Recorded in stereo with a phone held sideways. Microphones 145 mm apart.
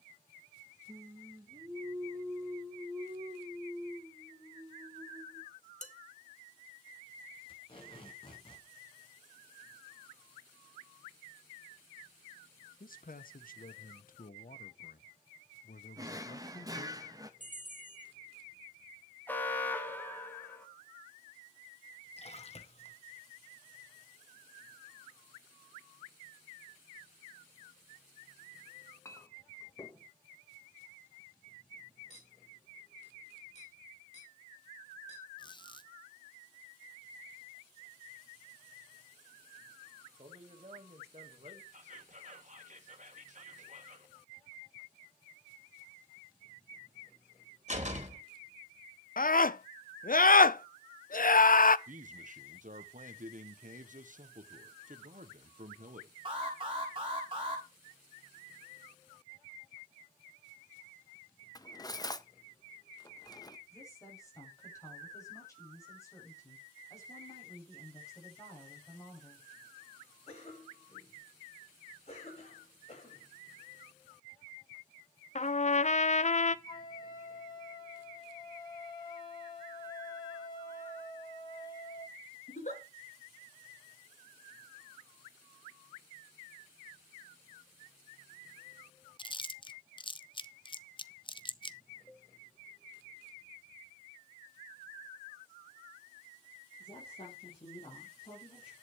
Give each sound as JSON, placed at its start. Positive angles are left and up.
{"t": 0.9, "sound": "singing", "side_deg": -25, "distance_m": 1.9}
{"t": 5.8, "sound": "dishes clattering", "side_deg": 55, "distance_m": 2.0}
{"t": 7.5, "sound": "tape being pulled", "side_deg": 40, "distance_m": 7.0}
{"t": 12.8, "sound": "a man speaking", "side_deg": 75, "distance_m": 1.0}
{"t": 16.0, "sound": "a drawer", "side_deg": -25, "distance_m": 1.0}
{"t": 17.4, "sound": "a bell", "side_deg": -60, "distance_m": 1.9}
{"t": 19.3, "sound": "an alarm", "side_deg": 15, "distance_m": 1.8}
{"t": 22.2, "sound": "a splash", "side_deg": 45, "distance_m": 1.8}
{"t": 29.1, "sound": "a clink", "side_deg": 20, "distance_m": 1.3}
{"t": 32.1, "sound": "a clink", "side_deg": 50, "distance_m": 5.0}
{"t": 35.4, "sound": "a squeak", "side_deg": 30, "distance_m": 0.8}
{"t": 40.2, "sound": "a man speaking", "side_deg": -45, "distance_m": 2.5}
{"t": 41.7, "sound": "whispering", "side_deg": -55, "distance_m": 2.5}
{"t": 47.7, "sound": "a door slam", "side_deg": -55, "distance_m": 2.5}
{"t": 49.2, "sound": "a scream", "side_deg": 75, "distance_m": 0.6}
{"t": 51.9, "sound": "a man speaking", "side_deg": -65, "distance_m": 1.1}
{"t": 56.2, "sound": "an alarm", "side_deg": -35, "distance_m": 6.5}
{"t": 61.5, "sound": "cutlery clinking", "side_deg": 25, "distance_m": 0.8}
{"t": 63.7, "sound": "a woman speaking", "side_deg": 20, "distance_m": 8.0}
{"t": 70.3, "sound": "a cough", "side_deg": 45, "distance_m": 8.0}
{"t": 75.3, "sound": "a trumpet", "side_deg": 55, "distance_m": 0.6}
{"t": 76.7, "sound": "a flute", "side_deg": 30, "distance_m": 8.5}
{"t": 82.5, "sound": "a giggle", "side_deg": 60, "distance_m": 2.5}
{"t": 89.2, "sound": "chewing", "side_deg": 35, "distance_m": 0.6}
{"t": 92.1, "sound": "a cowbell", "side_deg": 10, "distance_m": 1.9}
{"t": 96.8, "sound": "a woman speaking", "side_deg": 40, "distance_m": 5.5}